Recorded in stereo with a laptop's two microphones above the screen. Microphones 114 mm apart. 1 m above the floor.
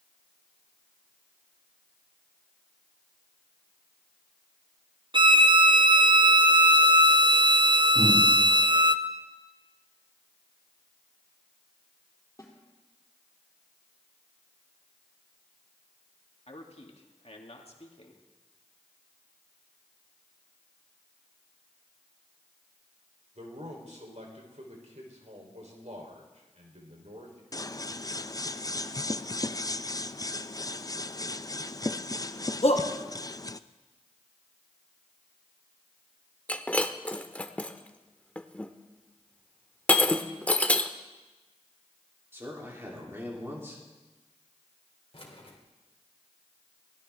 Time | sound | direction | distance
5.1 | a violin | 45° right (ahead or behind) | 0.8 m
8.0 | breathing | 5° right (ahead or behind) | 9.5 m
12.4 | a snare drum | 30° left (ahead or behind) | 4.5 m
16.5 | a man speaking | 60° left (ahead or behind) | 2.5 m
23.4 | a man speaking | 75° right (ahead or behind) | 3 m
27.5 | scissors | 30° left (ahead or behind) | 0.5 m
32.6 | a shout | 60° left (ahead or behind) | 1.4 m
36.5 | breaking glass | 10° left (ahead or behind) | 0.6 m
42.3 | a man speaking | 20° right (ahead or behind) | 3 m
45.1 | keys jangling | 55° left (ahead or behind) | 2.5 m